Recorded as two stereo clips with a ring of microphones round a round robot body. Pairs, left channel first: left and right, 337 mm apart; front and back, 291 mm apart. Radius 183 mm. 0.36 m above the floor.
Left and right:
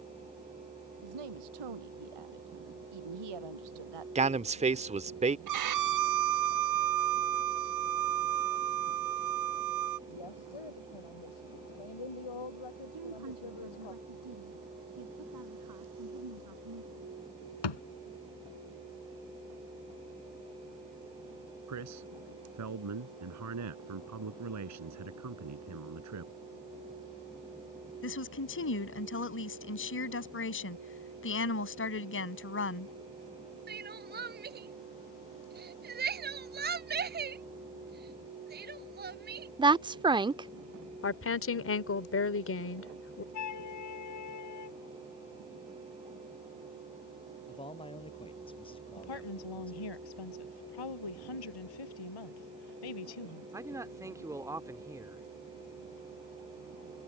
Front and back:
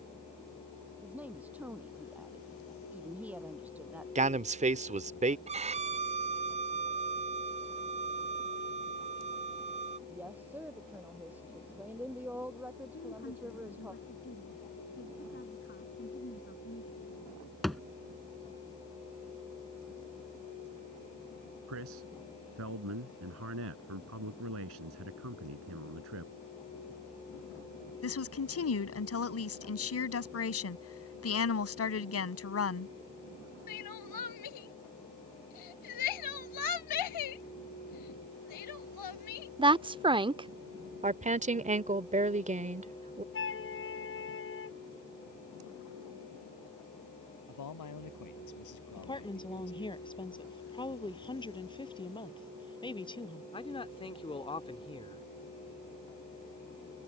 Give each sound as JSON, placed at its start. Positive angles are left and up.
{"t": 1.0, "sound": "a woman speaking", "azimuth_deg": -95}
{"t": 4.2, "sound": "a man speaking", "azimuth_deg": -140}
{"t": 5.5, "sound": "a violin", "azimuth_deg": -110}
{"t": 10.1, "sound": "a woman speaking", "azimuth_deg": 95}
{"t": 12.9, "sound": "a woman speaking", "azimuth_deg": -60}
{"t": 17.6, "sound": "a thud", "azimuth_deg": 90}
{"t": 21.7, "sound": "a man speaking", "azimuth_deg": -130}
{"t": 28.0, "sound": "a woman speaking", "azimuth_deg": 35}
{"t": 33.7, "sound": "crying", "azimuth_deg": -25}
{"t": 39.6, "sound": "a woman speaking", "azimuth_deg": -140}
{"t": 41.0, "sound": "a woman speaking", "azimuth_deg": 125}
{"t": 43.3, "sound": "a flute", "azimuth_deg": 45}
{"t": 47.5, "sound": "a man speaking", "azimuth_deg": 15}
{"t": 49.0, "sound": "a woman speaking", "azimuth_deg": 75}
{"t": 53.5, "sound": "a man speaking", "azimuth_deg": -25}